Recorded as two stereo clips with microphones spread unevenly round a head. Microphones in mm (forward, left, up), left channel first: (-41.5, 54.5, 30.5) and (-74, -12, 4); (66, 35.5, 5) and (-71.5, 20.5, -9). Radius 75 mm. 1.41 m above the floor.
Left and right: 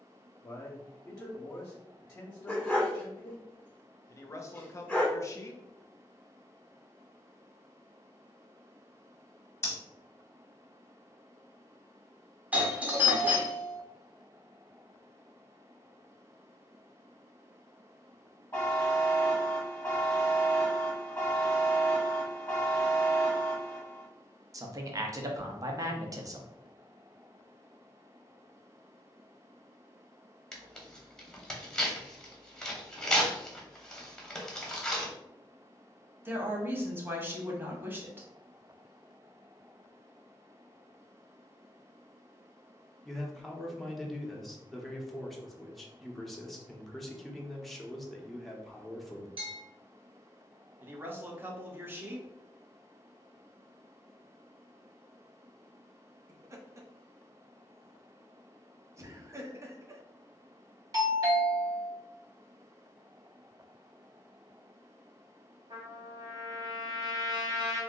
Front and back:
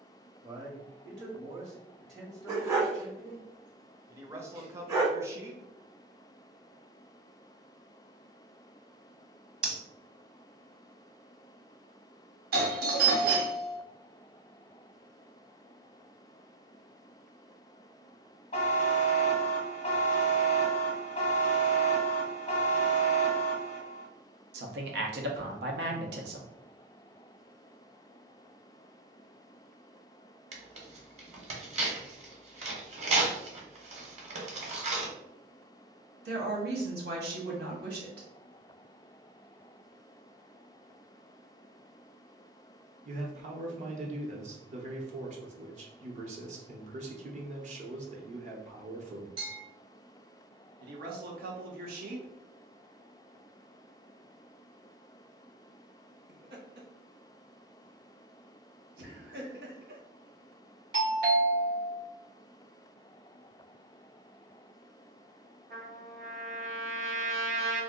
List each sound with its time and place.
0.4 s a man speaking: 120° left, 0.8 m
2.5 s a dog barking: 120° left, 1.3 m
4.1 s a man speaking: 125° left, 0.7 m
9.6 s breathing: 100° left, 0.8 m
12.5 s a doorbell: 175° left, 0.9 m
18.5 s a buzzer: 15° left, 1.0 m
24.5 s a man speaking: 165° right, 0.8 m
30.5 s tearing paper: 150° left, 1.0 m
36.2 s a woman speaking: 175° right, 1.3 m
43.0 s a man speaking: 150° left, 0.8 m
49.4 s a bell: 110° right, 1.6 m
50.8 s a man speaking: 175° left, 0.9 m
56.3 s laughter: 160° right, 0.9 m
60.9 s a doorbell: 110° right, 1.6 m
65.7 s a trumpet: 135° right, 1.4 m